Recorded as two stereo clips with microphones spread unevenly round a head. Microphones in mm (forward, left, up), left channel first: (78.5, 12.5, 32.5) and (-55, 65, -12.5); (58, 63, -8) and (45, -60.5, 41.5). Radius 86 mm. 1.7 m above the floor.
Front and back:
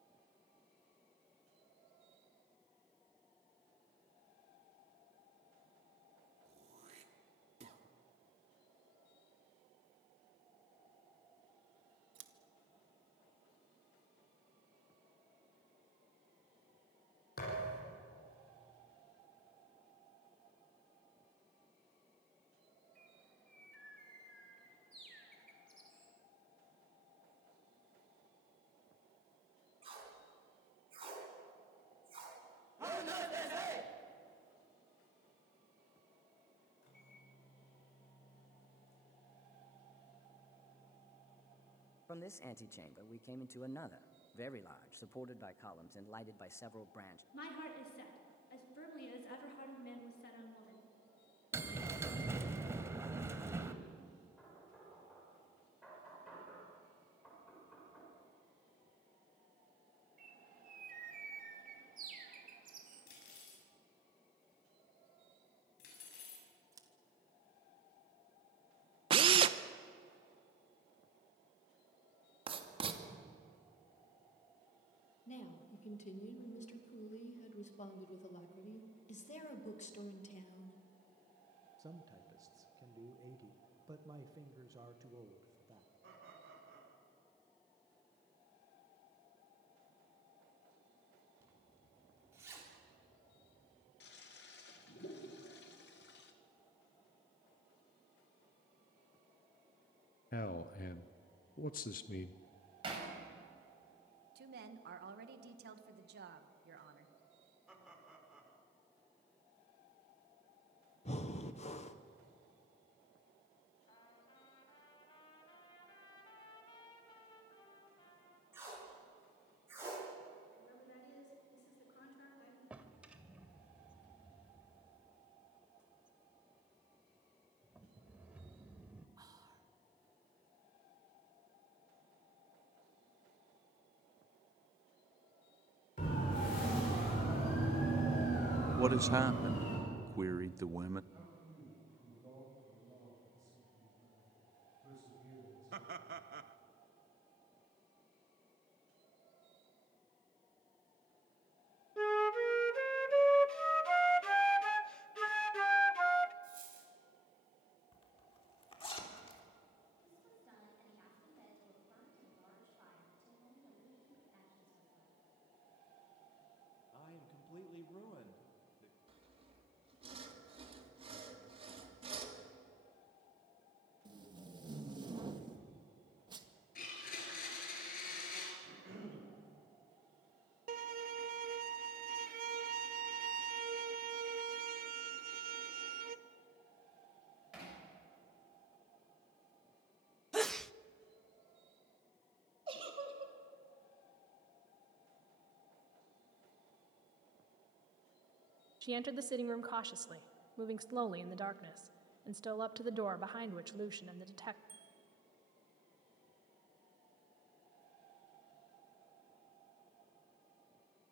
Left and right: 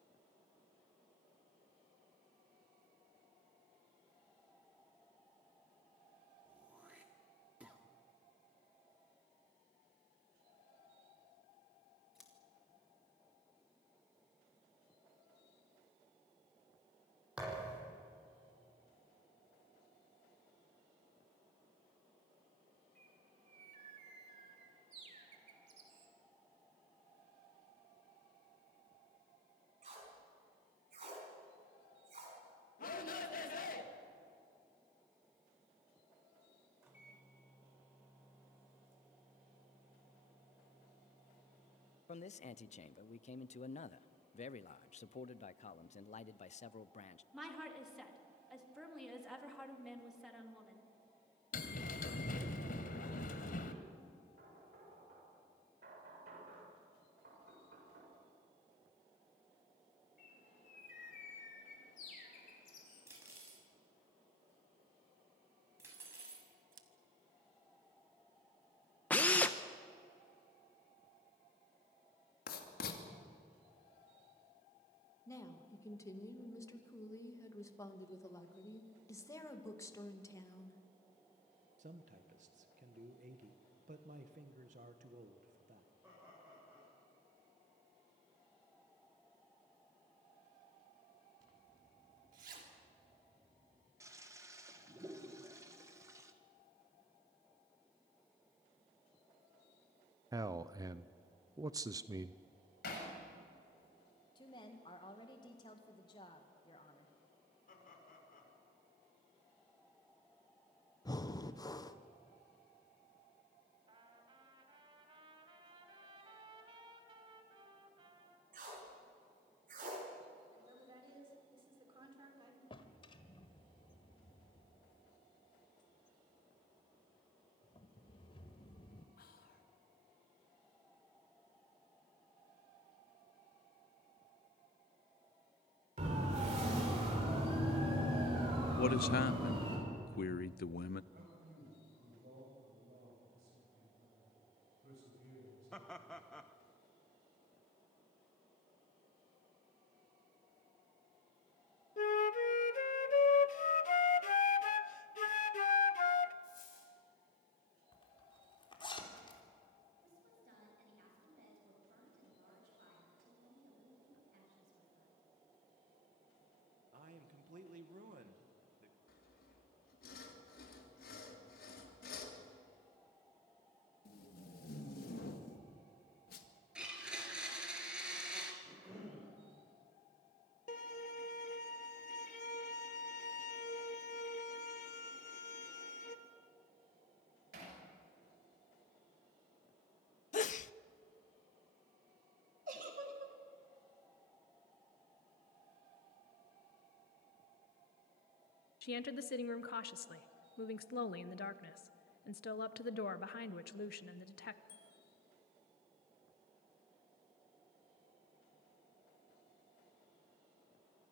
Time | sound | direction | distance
6.5 | throat clearing | 145° right | 1.5 m
12.2 | scissors | 175° right | 1.4 m
17.4 | a thud | 20° right | 8.5 m
22.9 | a bird | 100° right | 3 m
29.8 | tape being pulled | 135° right | 5 m
32.8 | a shout | 85° left | 3 m
36.8 | a microwave | 25° right | 5 m
42.1 | a man speaking | 45° left | 0.6 m
47.3 | a woman speaking | 10° right | 4 m
51.5 | a bell | 75° left | 2.0 m
54.4 | knocking | 110° right | 7 m
60.2 | a bird | 130° left | 4.5 m
63.1 | cutlery clinking | 30° right | 7.5 m
66.7 | scissors | 125° right | 1.2 m
69.1 | a drill | 150° right | 0.8 m
72.5 | writing | 100° left | 2.5 m
75.3 | a woman speaking | 15° left | 2.5 m
81.8 | a man speaking | 125° right | 1.2 m
86.0 | laughter | 170° right | 8.5 m
91.4 | a zipper | 120° right | 3.5 m
94.0 | a toilet flushing | 30° right | 2.0 m
100.3 | a man speaking | 45° right | 0.6 m
102.8 | hammering | 100° left | 7 m
104.3 | a woman speaking | 150° left | 2.0 m
107.7 | laughter | 70° left | 6.5 m
111.0 | breathing | 20° left | 1.2 m
113.9 | a trumpet | 70° right | 3 m
118.5 | tape being pulled | 120° right | 7.5 m
120.5 | a woman speaking | 45° right | 6 m
122.7 | a drawer | 35° left | 1.5 m
129.2 | whispering | 90° left | 2.5 m
136.0 | a siren | 70° right | 6.5 m
138.8 | a man speaking | 85° left | 0.6 m
141.1 | a man speaking | 125° right | 9 m
145.7 | laughter | 170° right | 0.9 m
152.0 | a flute | 55° left | 0.8 m
156.4 | a dropped coin | 125° left | 6 m
157.9 | a zipper | 25° left | 3.5 m
160.0 | a woman speaking | 120° right | 8.5 m
166.9 | a man speaking | 85° right | 1.9 m
169.1 | sawing | 105° left | 3 m
174.1 | tape being pulled | 95° left | 2.0 m
176.8 | a blender | 20° right | 4.5 m
178.6 | a cough | 175° right | 9 m
180.7 | a violin | 130° left | 1.3 m
187.5 | hammering | 110° right | 7 m
190.3 | a sneeze | 50° left | 0.6 m
192.7 | a giggle | 140° right | 2 m
198.8 | a woman speaking | 90° left | 0.8 m
204.7 | a bicycle bell | 75° left | 6.5 m